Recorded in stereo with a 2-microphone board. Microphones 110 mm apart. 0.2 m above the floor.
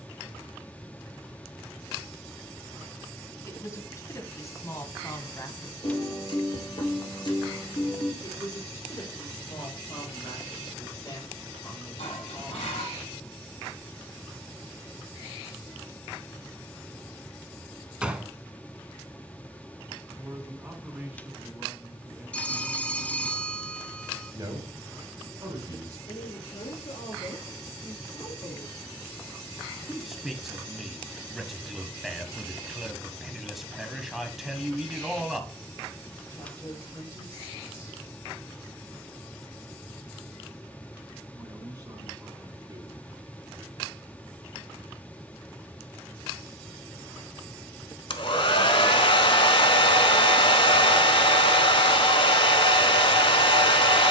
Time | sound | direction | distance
3.5 | a woman speaking | 30° left (ahead or behind) | 1.2 m
5.8 | a piano | 45° left (ahead or behind) | 2.0 m
8.2 | a woman speaking | 35° left (ahead or behind) | 4.5 m
12.0 | dishes clattering | 80° left | 4.5 m
18.0 | a gunshot | 10° right (ahead or behind) | 0.7 m
20.2 | a man speaking | 15° right (ahead or behind) | 2 m
22.3 | a phone ringing | 10° left (ahead or behind) | 0.8 m
24.3 | a man speaking | 35° right (ahead or behind) | 3 m
26.1 | a woman speaking | 55° left (ahead or behind) | 3.5 m
29.9 | a man speaking | 5° right (ahead or behind) | 1.0 m
36.3 | a woman speaking | 20° left (ahead or behind) | 5 m
41.3 | a man speaking | 35° right (ahead or behind) | 2 m
48.1 | a hair dryer | 55° left (ahead or behind) | 0.8 m